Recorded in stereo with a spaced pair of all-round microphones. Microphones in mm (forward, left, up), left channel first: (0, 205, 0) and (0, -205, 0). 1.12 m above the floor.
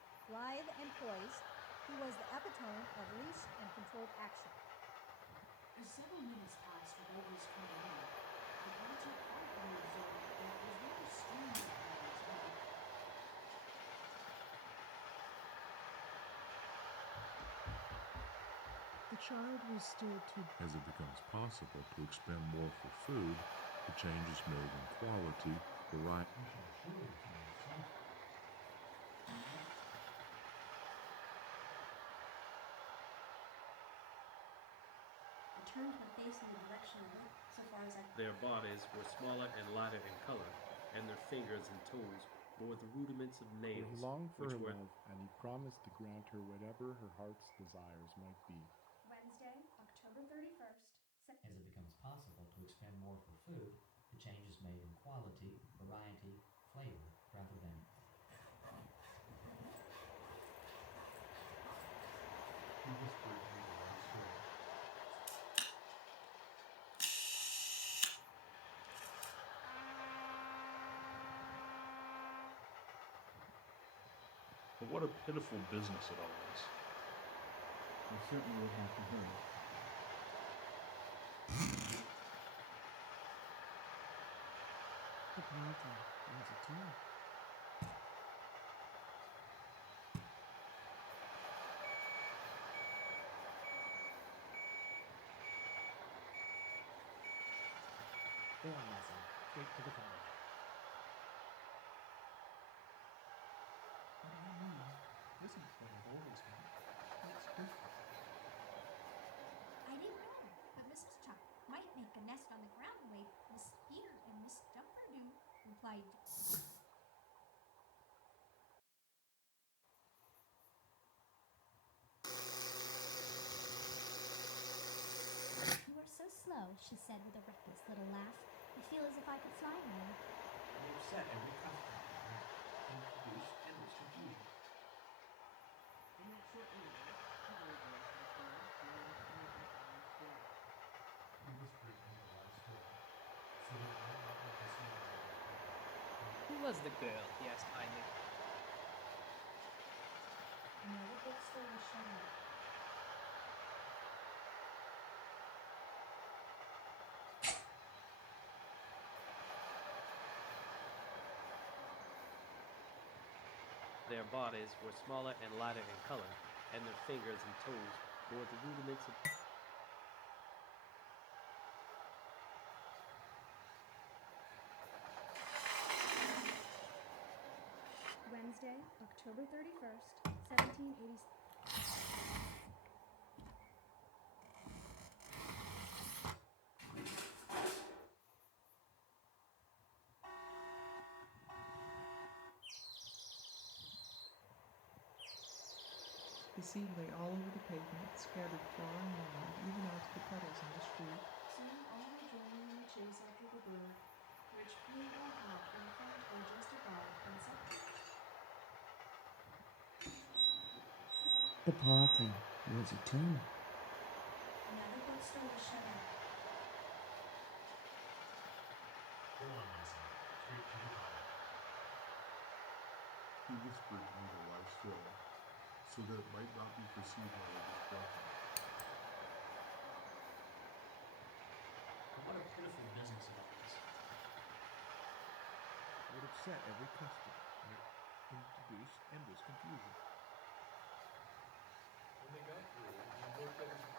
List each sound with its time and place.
0.3 s a woman speaking: 5° left (ahead or behind), 1.0 m
5.8 s a woman speaking: 45° left (ahead or behind), 2.5 m
11.6 s breaking glass: 50° right (ahead or behind), 3.5 m
17.1 s running footsteps: 40° left (ahead or behind), 3.5 m; by 19.0 s 55° left (ahead or behind), 3 m
19.1 s a woman speaking: 40° right (ahead or behind), 0.6 m
20.6 s a man speaking: 40° right (ahead or behind), 0.6 m
26.4 s a man speaking: 15° left (ahead or behind), 7.5 m
29.3 s a cupboard door: 75° right (ahead or behind), 2.5 m
35.6 s a woman speaking: 70° right (ahead or behind), 3 m
38.1 s a man speaking: 30° left (ahead or behind), 1.5 m
43.7 s a man speaking: 5° right (ahead or behind), 0.7 m
49.0 s a woman speaking: 75° right (ahead or behind), 3 m
51.4 s a man speaking: 15° left (ahead or behind), 7.5 m
57.9 s a zipper: 65° right (ahead or behind), 6 m
62.8 s a man speaking: 65° right (ahead or behind), 4 m
65.3 s a camera shutter: 65° left (ahead or behind), 2.5 m
69.6 s a trumpet: 80° left, 2 m
74.8 s a man speaking: centre (ahead or behind), 1.7 m
78.1 s a man speaking: 55° right (ahead or behind), 1.2 m
81.5 s a zipper: 50° right (ahead or behind), 1.1 m
85.4 s a woman speaking: 35° right (ahead or behind), 0.6 m
87.8 s knocking: 45° right (ahead or behind), 0.7 m
91.8 s an alarm clock: 60° left (ahead or behind), 2 m
98.6 s a man speaking: 20° right (ahead or behind), 1.0 m
104.2 s a man speaking: 80° right, 1.5 m
109.8 s a woman speaking: 65° right (ahead or behind), 1.8 m
116.3 s a whoosh: 10° right (ahead or behind), 3.5 m
122.2 s a buzzer: 10° left (ahead or behind), 1.1 m
125.9 s a woman speaking: 80° left, 0.8 m
130.8 s a man speaking: 75° right (ahead or behind), 3.5 m
136.2 s a man speaking: 40° right (ahead or behind), 2 m
141.4 s a man speaking: 85° right, 7.5 m
146.5 s a man speaking: centre (ahead or behind), 1.6 m
150.8 s a woman speaking: 20° left (ahead or behind), 6.5 m
157.4 s tearing paper: 60° right (ahead or behind), 2.5 m
164.1 s a man speaking: centre (ahead or behind), 1.1 m
169.2 s cutlery clinking: 55° left (ahead or behind), 0.5 m
175.3 s a sliding door: 60° right (ahead or behind), 0.5 m
178.3 s a woman speaking: 25° right (ahead or behind), 1.5 m
180.2 s a sliding door: 55° right (ahead or behind), 0.8 m
186.8 s a splash: 80° left, 3.5 m
190.2 s a buzzer: 65° left (ahead or behind), 1.8 m
192.6 s a bird: 20° right (ahead or behind), 5.5 m
196.6 s a woman speaking: centre (ahead or behind), 1.2 m
201.5 s a woman speaking: 55° left (ahead or behind), 4 m
207.7 s cutlery clinking: 35° right (ahead or behind), 3.5 m
210.1 s a fire alarm: 5° right (ahead or behind), 4 m
211.7 s a woman speaking: 15° left (ahead or behind), 0.7 m
214.7 s a woman speaking: 85° right, 6 m
219.4 s a man speaking: 35° left (ahead or behind), 6.5 m
223.5 s a man speaking: 35° right (ahead or behind), 1.9 m
228.6 s scissors: 40° left (ahead or behind), 0.9 m
232.2 s a man speaking: 90° left, 2.5 m
236.1 s a man speaking: 25° right (ahead or behind), 1.0 m
242.2 s a man speaking: centre (ahead or behind), 5.5 m